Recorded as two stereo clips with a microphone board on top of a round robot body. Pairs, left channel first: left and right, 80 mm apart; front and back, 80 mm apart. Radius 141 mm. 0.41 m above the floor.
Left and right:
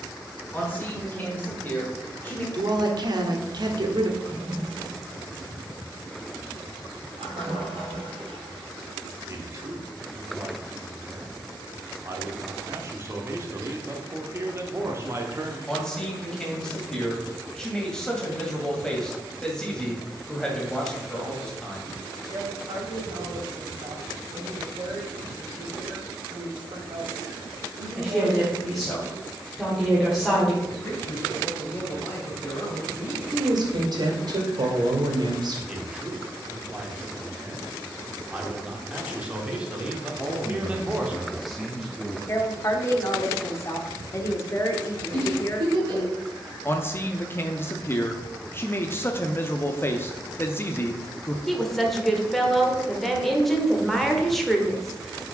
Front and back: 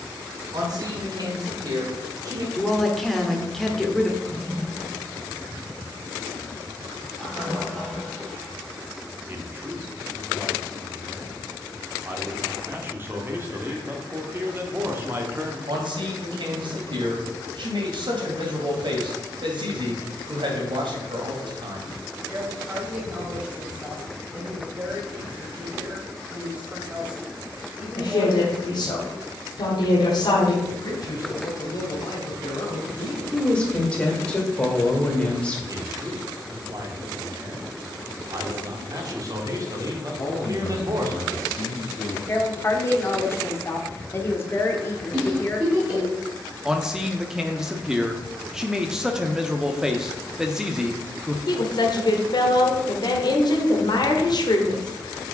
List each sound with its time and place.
0.5 s a man speaking: 155° left, 2 m
2.5 s a man speaking: 85° right, 1.4 m
4.2 s a toilet flushing: 85° right, 2.5 m
9.3 s a man speaking: 130° right, 1.2 m
15.7 s a man speaking: 170° left, 2.5 m
22.3 s a woman speaking: 110° right, 2.5 m
27.9 s a woman speaking: straight ahead, 2.0 m
30.7 s a man speaking: 35° left, 2.5 m
33.3 s a woman speaking: 75° right, 2.5 m
35.7 s a man speaking: 160° right, 1.7 m
40.1 s a man speaking: 5° right, 1.2 m
42.3 s a woman speaking: 50° left, 1.5 m
45.1 s a giggle: 115° right, 3.5 m
46.6 s a man speaking: 105° left, 0.9 m
51.5 s a woman speaking: 5° left, 1.6 m